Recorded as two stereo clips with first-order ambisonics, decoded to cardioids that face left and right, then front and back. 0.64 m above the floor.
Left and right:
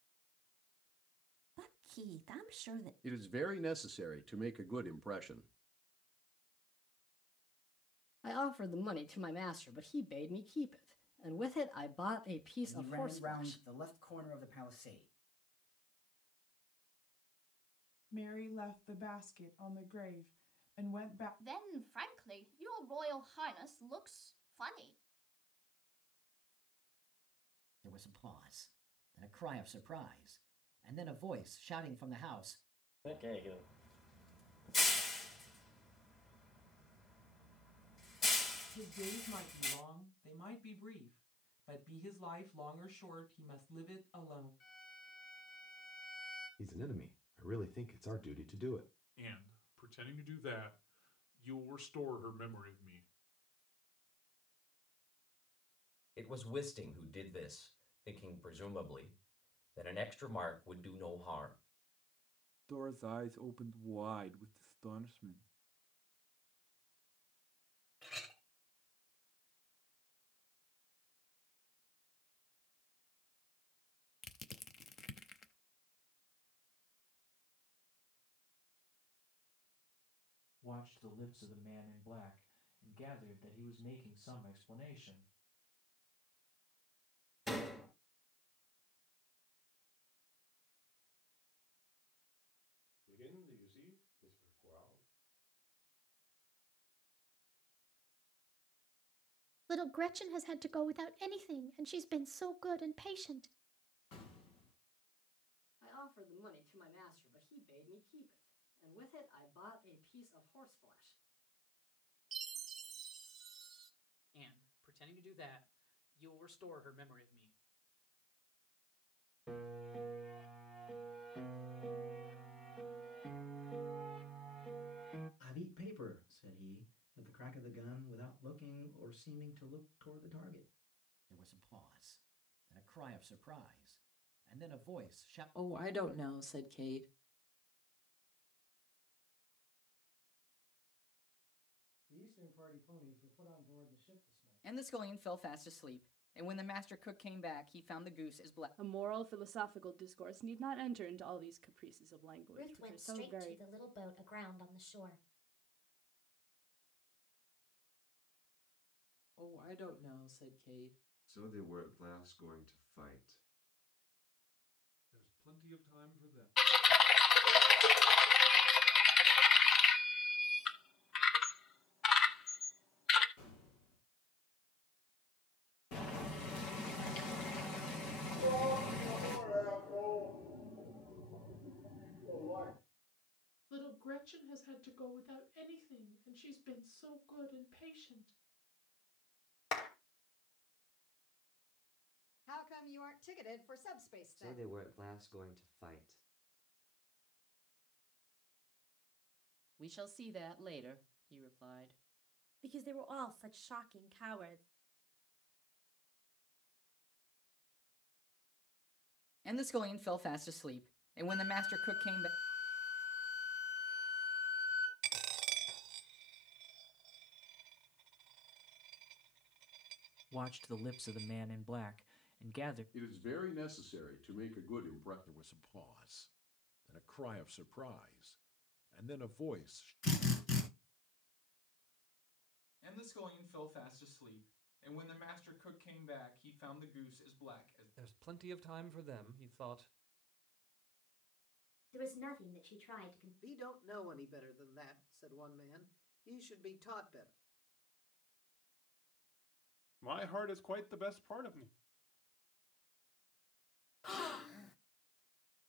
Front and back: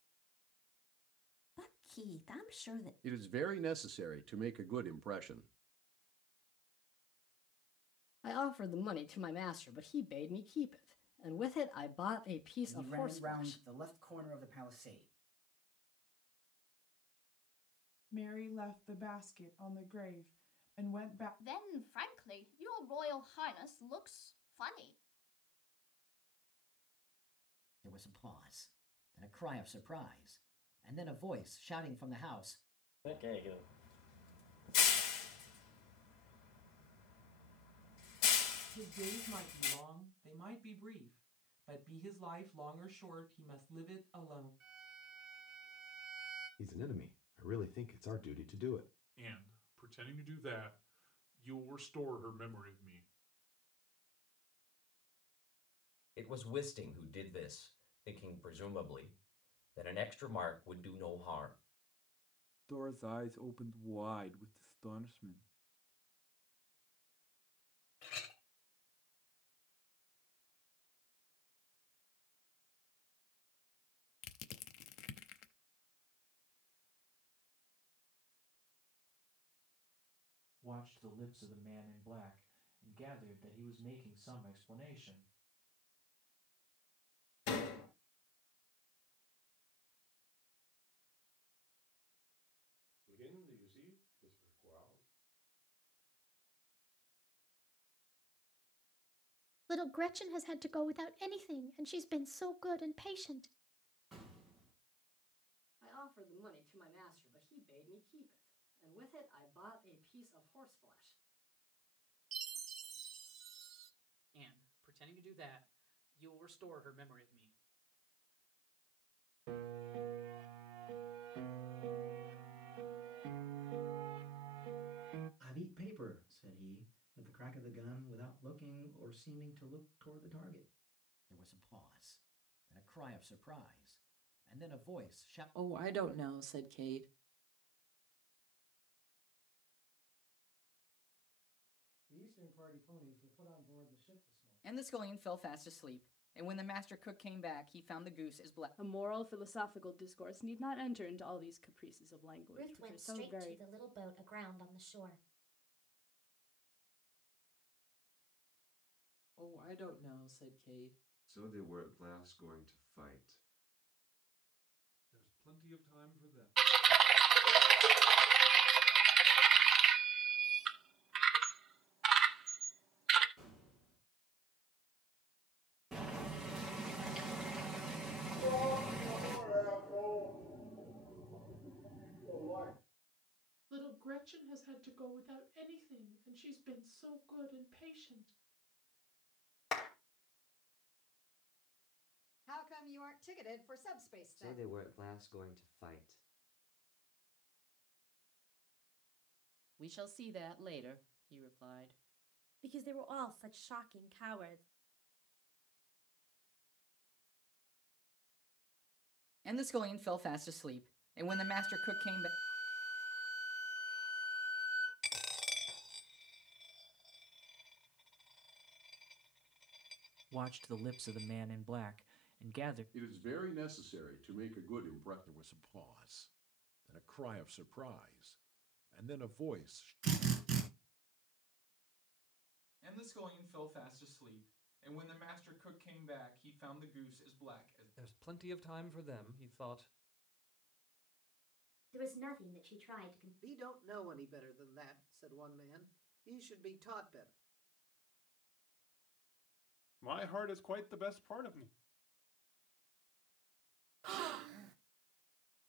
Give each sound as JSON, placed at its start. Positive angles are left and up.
{"t": 1.6, "sound": "a woman speaking", "azimuth_deg": -70, "distance_m": 0.9}
{"t": 3.0, "sound": "a man speaking", "azimuth_deg": -170, "distance_m": 0.6}
{"t": 8.2, "sound": "a man speaking", "azimuth_deg": 30, "distance_m": 0.7}
{"t": 12.6, "sound": "a man speaking", "azimuth_deg": 120, "distance_m": 3.0}
{"t": 18.1, "sound": "a woman speaking", "azimuth_deg": 85, "distance_m": 3.5}
{"t": 21.4, "sound": "a woman speaking", "azimuth_deg": -15, "distance_m": 1.2}
{"t": 27.8, "sound": "a man speaking", "azimuth_deg": -90, "distance_m": 1.3}
{"t": 33.0, "sound": "a rattle", "azimuth_deg": 25, "distance_m": 2.5}
{"t": 38.8, "sound": "a woman speaking", "azimuth_deg": 125, "distance_m": 5.5}
{"t": 44.6, "sound": "a violin", "azimuth_deg": 130, "distance_m": 2.5}
{"t": 46.6, "sound": "a man speaking", "azimuth_deg": 25, "distance_m": 1.4}
{"t": 49.2, "sound": "a man speaking", "azimuth_deg": 105, "distance_m": 2.0}
{"t": 56.2, "sound": "a man speaking", "azimuth_deg": 35, "distance_m": 3.0}
{"t": 62.7, "sound": "a man speaking", "azimuth_deg": -100, "distance_m": 0.6}
{"t": 68.0, "sound": "a clink", "azimuth_deg": 20, "distance_m": 2.0}
{"t": 74.2, "sound": "crushing", "azimuth_deg": 25, "distance_m": 0.7}
{"t": 80.6, "sound": "a man speaking", "azimuth_deg": 100, "distance_m": 4.5}
{"t": 87.5, "sound": "a door slam", "azimuth_deg": 10, "distance_m": 2.5}
{"t": 93.1, "sound": "a man speaking", "azimuth_deg": 110, "distance_m": 8.5}
{"t": 99.7, "sound": "a woman speaking", "azimuth_deg": -105, "distance_m": 0.6}
{"t": 104.1, "sound": "an explosion", "azimuth_deg": 105, "distance_m": 3.5}
{"t": 105.8, "sound": "a man speaking", "azimuth_deg": 105, "distance_m": 8.0}
{"t": 112.3, "sound": "a chime", "azimuth_deg": -150, "distance_m": 0.9}
{"t": 114.3, "sound": "a man speaking", "azimuth_deg": 130, "distance_m": 2.5}
{"t": 119.5, "sound": "a piano", "azimuth_deg": 180, "distance_m": 0.9}
{"t": 125.4, "sound": "a man speaking", "azimuth_deg": 115, "distance_m": 7.5}
{"t": 131.3, "sound": "a man speaking", "azimuth_deg": -90, "distance_m": 1.3}
{"t": 135.6, "sound": "a woman speaking", "azimuth_deg": 165, "distance_m": 1.3}
{"t": 142.1, "sound": "a man speaking", "azimuth_deg": 115, "distance_m": 6.5}
{"t": 144.6, "sound": "a man speaking", "azimuth_deg": 50, "distance_m": 0.9}
{"t": 148.8, "sound": "a woman speaking", "azimuth_deg": -70, "distance_m": 0.6}
{"t": 152.6, "sound": "a woman speaking", "azimuth_deg": 130, "distance_m": 3.0}
{"t": 159.4, "sound": "a woman speaking", "azimuth_deg": 65, "distance_m": 3.0}
{"t": 161.3, "sound": "a man speaking", "azimuth_deg": 95, "distance_m": 8.0}
{"t": 165.1, "sound": "a man speaking", "azimuth_deg": 120, "distance_m": 8.5}
{"t": 166.6, "sound": "typing on a keyboard", "azimuth_deg": 135, "distance_m": 0.6}
{"t": 173.4, "sound": "an explosion", "azimuth_deg": 100, "distance_m": 7.5}
{"t": 175.9, "sound": "boiling", "azimuth_deg": 100, "distance_m": 3.0}
{"t": 178.4, "sound": "a shout", "azimuth_deg": 100, "distance_m": 2.5}
{"t": 183.7, "sound": "a woman speaking", "azimuth_deg": 110, "distance_m": 7.5}
{"t": 189.7, "sound": "a clap", "azimuth_deg": 65, "distance_m": 2.5}
{"t": 192.5, "sound": "a woman speaking", "azimuth_deg": 70, "distance_m": 2.0}
{"t": 194.4, "sound": "a man speaking", "azimuth_deg": 15, "distance_m": 1.2}
{"t": 199.8, "sound": "a woman speaking", "azimuth_deg": -160, "distance_m": 0.9}
{"t": 202.6, "sound": "a woman speaking", "azimuth_deg": -155, "distance_m": 1.0}
{"t": 209.4, "sound": "a man speaking", "azimuth_deg": 165, "distance_m": 0.8}
{"t": 211.3, "sound": "a flute", "azimuth_deg": 95, "distance_m": 5.5}
{"t": 215.0, "sound": "a dropped coin", "azimuth_deg": -80, "distance_m": 0.7}
{"t": 220.3, "sound": "a man speaking", "azimuth_deg": 165, "distance_m": 0.7}
{"t": 222.9, "sound": "a man speaking", "azimuth_deg": 140, "distance_m": 1.9}
{"t": 225.3, "sound": "a man speaking", "azimuth_deg": 145, "distance_m": 0.7}
{"t": 230.0, "sound": "a drill", "azimuth_deg": 140, "distance_m": 3.5}
{"t": 232.8, "sound": "a man speaking", "azimuth_deg": 110, "distance_m": 5.5}
{"t": 238.0, "sound": "a man speaking", "azimuth_deg": -85, "distance_m": 0.9}
{"t": 241.9, "sound": "a woman speaking", "azimuth_deg": 110, "distance_m": 7.0}
{"t": 243.4, "sound": "a man speaking", "azimuth_deg": 135, "distance_m": 2.0}
{"t": 250.0, "sound": "a man speaking", "azimuth_deg": 45, "distance_m": 1.3}
{"t": 254.0, "sound": "a gasp", "azimuth_deg": 155, "distance_m": 0.7}